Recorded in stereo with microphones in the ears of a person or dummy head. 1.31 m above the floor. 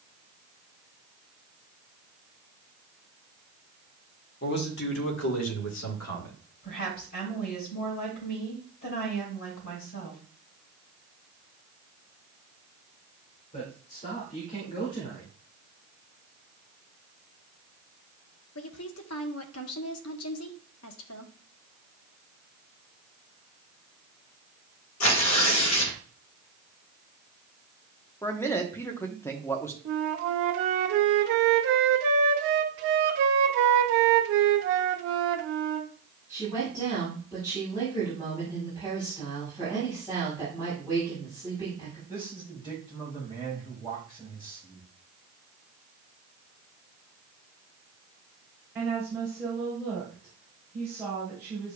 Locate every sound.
4.4 s a man speaking: 50° left (ahead or behind), 1.4 m; by 6.4 s 80° left, 2 m
6.6 s a woman speaking: 50° left (ahead or behind), 4 m
13.5 s a man speaking: 35° left (ahead or behind), 2 m
18.6 s a woman speaking: 75° left (ahead or behind), 1.0 m
25.0 s tearing paper: 80° left, 1.7 m
28.2 s a man speaking: 15° left (ahead or behind), 1.1 m
29.9 s a flute: 70° right (ahead or behind), 1.5 m
36.3 s a woman speaking: 25° left (ahead or behind), 5.5 m
42.1 s a man speaking: 25° left (ahead or behind), 4 m
48.8 s a woman speaking: 5° left (ahead or behind), 4 m